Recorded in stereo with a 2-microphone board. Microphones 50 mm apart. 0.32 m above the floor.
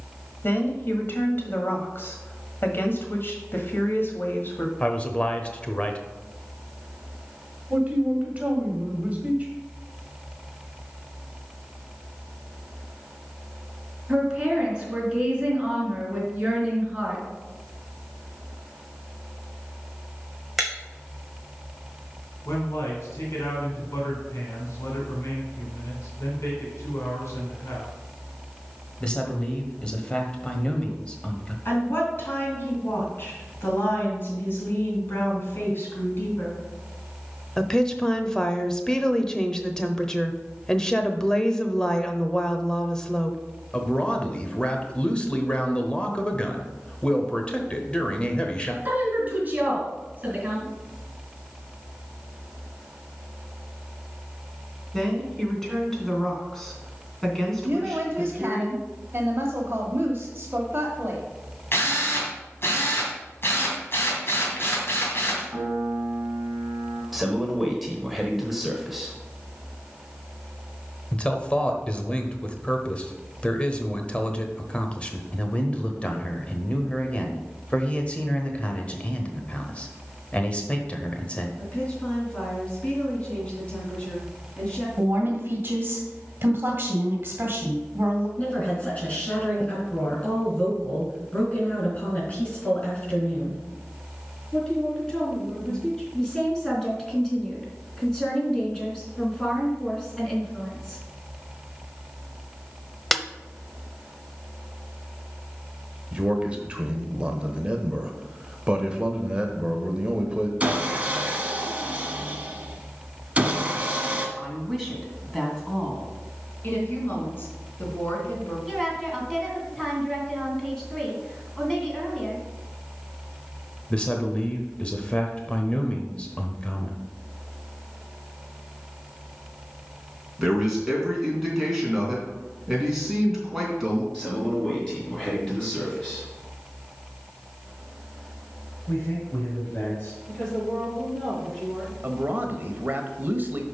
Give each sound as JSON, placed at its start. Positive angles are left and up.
{"t": 0.4, "sound": "a woman speaking", "side_deg": 45, "distance_m": 1.5}
{"t": 4.8, "sound": "a man speaking", "side_deg": 25, "distance_m": 0.9}
{"t": 7.7, "sound": "a man speaking", "side_deg": -30, "distance_m": 1.9}
{"t": 14.1, "sound": "a woman speaking", "side_deg": -15, "distance_m": 3.5}
{"t": 20.6, "sound": "breaking glass", "side_deg": -5, "distance_m": 2.0}
{"t": 22.4, "sound": "a man speaking", "side_deg": 65, "distance_m": 2.5}
{"t": 29.0, "sound": "a man speaking", "side_deg": 20, "distance_m": 1.4}
{"t": 31.6, "sound": "a woman speaking", "side_deg": 45, "distance_m": 4.0}
{"t": 37.6, "sound": "a woman speaking", "side_deg": 15, "distance_m": 0.9}
{"t": 43.7, "sound": "a man speaking", "side_deg": 20, "distance_m": 1.1}
{"t": 48.8, "sound": "a woman speaking", "side_deg": -30, "distance_m": 3.5}
{"t": 54.9, "sound": "a woman speaking", "side_deg": 10, "distance_m": 3.0}
{"t": 57.6, "sound": "a woman speaking", "side_deg": -35, "distance_m": 1.4}
{"t": 61.7, "sound": "a drill", "side_deg": 45, "distance_m": 2.5}
{"t": 65.5, "sound": "a piano", "side_deg": -40, "distance_m": 2.5}
{"t": 67.1, "sound": "a man speaking", "side_deg": -5, "distance_m": 1.2}
{"t": 71.1, "sound": "a man speaking", "side_deg": 25, "distance_m": 1.0}
{"t": 75.3, "sound": "a man speaking", "side_deg": 25, "distance_m": 1.3}
{"t": 81.6, "sound": "a woman speaking", "side_deg": 25, "distance_m": 3.0}
{"t": 85.0, "sound": "a woman speaking", "side_deg": -45, "distance_m": 2.0}
{"t": 88.4, "sound": "a woman speaking", "side_deg": 30, "distance_m": 3.5}
{"t": 94.5, "sound": "a man speaking", "side_deg": 15, "distance_m": 4.0}
{"t": 96.1, "sound": "a woman speaking", "side_deg": 10, "distance_m": 3.5}
{"t": 103.1, "sound": "a snare drum", "side_deg": 0, "distance_m": 0.6}
{"t": 106.1, "sound": "a man speaking", "side_deg": -20, "distance_m": 1.2}
{"t": 110.6, "sound": "sawing", "side_deg": -30, "distance_m": 1.4}
{"t": 114.4, "sound": "a woman speaking", "side_deg": 0, "distance_m": 2.5}
{"t": 116.6, "sound": "a woman speaking", "side_deg": 45, "distance_m": 3.0}
{"t": 118.7, "sound": "a woman speaking", "side_deg": 10, "distance_m": 3.0}
{"t": 123.9, "sound": "a man speaking", "side_deg": 25, "distance_m": 0.9}
{"t": 130.4, "sound": "a man speaking", "side_deg": -5, "distance_m": 3.5}
{"t": 134.1, "sound": "a man speaking", "side_deg": 10, "distance_m": 4.5}
{"t": 138.9, "sound": "a man speaking", "side_deg": 40, "distance_m": 2.5}
{"t": 140.3, "sound": "a woman speaking", "side_deg": 10, "distance_m": 4.5}
{"t": 142.0, "sound": "a man speaking", "side_deg": -40, "distance_m": 1.2}